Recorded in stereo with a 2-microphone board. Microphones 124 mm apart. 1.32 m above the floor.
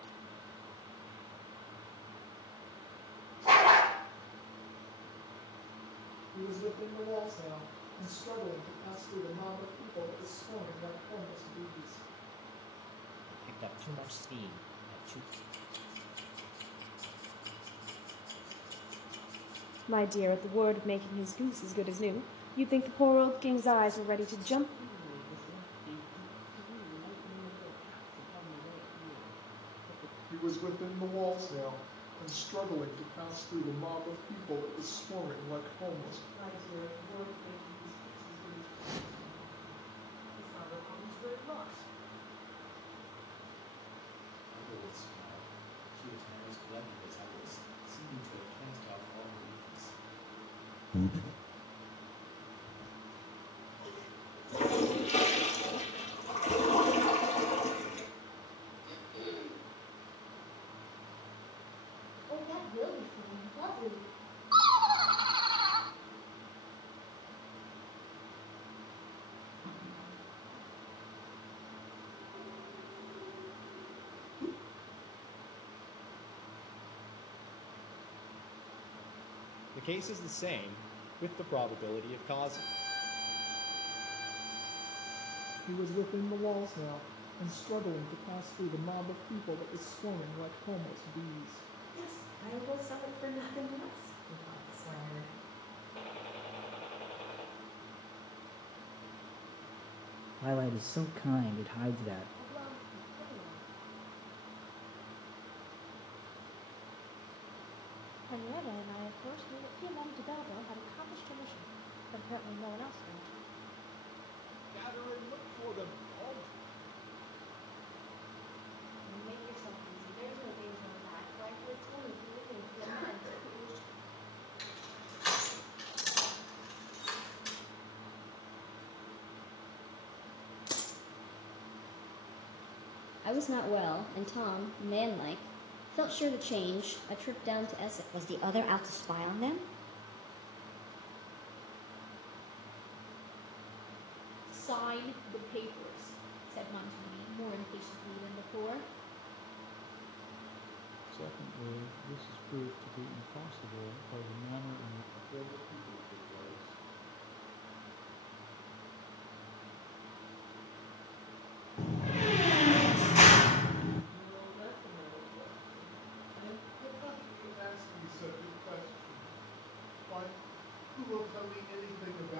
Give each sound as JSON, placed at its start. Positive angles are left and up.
{"t": 3.5, "sound": "a dog barking", "side_deg": -40, "distance_m": 3.0}
{"t": 6.3, "sound": "a woman speaking", "side_deg": 85, "distance_m": 6.0}
{"t": 13.3, "sound": "a man speaking", "side_deg": -60, "distance_m": 1.0}
{"t": 15.3, "sound": "ticking", "side_deg": -30, "distance_m": 1.3}
{"t": 19.9, "sound": "a woman speaking", "side_deg": 65, "distance_m": 0.6}
{"t": 24.8, "sound": "a woman speaking", "side_deg": 65, "distance_m": 2.0}
{"t": 30.3, "sound": "a woman speaking", "side_deg": 15, "distance_m": 2.5}
{"t": 36.3, "sound": "a woman speaking", "side_deg": 50, "distance_m": 8.0}
{"t": 38.7, "sound": "a whoosh", "side_deg": -30, "distance_m": 1.0}
{"t": 40.4, "sound": "a man speaking", "side_deg": 10, "distance_m": 4.5}
{"t": 44.5, "sound": "a man speaking", "side_deg": 70, "distance_m": 3.5}
{"t": 50.9, "sound": "breathing", "side_deg": 60, "distance_m": 0.9}
{"t": 52.7, "sound": "a toilet flushing", "side_deg": 65, "distance_m": 1.2}
{"t": 58.8, "sound": "throat clearing", "side_deg": 50, "distance_m": 5.5}
{"t": 62.3, "sound": "a woman speaking", "side_deg": 85, "distance_m": 5.0}
{"t": 64.5, "sound": "laughter", "side_deg": -40, "distance_m": 0.6}
{"t": 69.6, "sound": "a running tap", "side_deg": -75, "distance_m": 1.9}
{"t": 74.4, "sound": "a whoosh", "side_deg": 80, "distance_m": 5.0}
{"t": 79.8, "sound": "a man speaking", "side_deg": 70, "distance_m": 0.7}
{"t": 82.5, "sound": "a violin", "side_deg": 40, "distance_m": 2.5}
{"t": 85.7, "sound": "a woman speaking", "side_deg": 85, "distance_m": 0.8}
{"t": 92.0, "sound": "a woman speaking", "side_deg": 15, "distance_m": 5.0}
{"t": 96.0, "sound": "a gunshot", "side_deg": 70, "distance_m": 6.0}
{"t": 100.4, "sound": "a man speaking", "side_deg": -10, "distance_m": 0.5}
{"t": 102.4, "sound": "a woman speaking", "side_deg": -35, "distance_m": 1.4}
{"t": 108.3, "sound": "a woman speaking", "side_deg": 35, "distance_m": 1.1}
{"t": 114.7, "sound": "a man speaking", "side_deg": 60, "distance_m": 1.6}
{"t": 119.0, "sound": "a woman speaking", "side_deg": 15, "distance_m": 5.0}
{"t": 122.8, "sound": "a cough", "side_deg": 85, "distance_m": 3.5}
{"t": 124.6, "sound": "crushing", "side_deg": 5, "distance_m": 5.5}
{"t": 130.7, "sound": "a dropped coin", "side_deg": 35, "distance_m": 0.8}
{"t": 133.2, "sound": "a woman speaking", "side_deg": 65, "distance_m": 0.7}
{"t": 138.1, "sound": "a woman speaking", "side_deg": -65, "distance_m": 0.9}
{"t": 144.5, "sound": "a woman speaking", "side_deg": 70, "distance_m": 1.0}
{"t": 151.1, "sound": "a man speaking", "side_deg": 55, "distance_m": 0.8}
{"t": 155.1, "sound": "a man speaking", "side_deg": 70, "distance_m": 2.0}
{"t": 161.8, "sound": "a door slam", "side_deg": 70, "distance_m": 0.7}
{"t": 164.1, "sound": "a woman speaking", "side_deg": 80, "distance_m": 2.0}
{"t": 167.0, "sound": "a man speaking", "side_deg": 15, "distance_m": 5.5}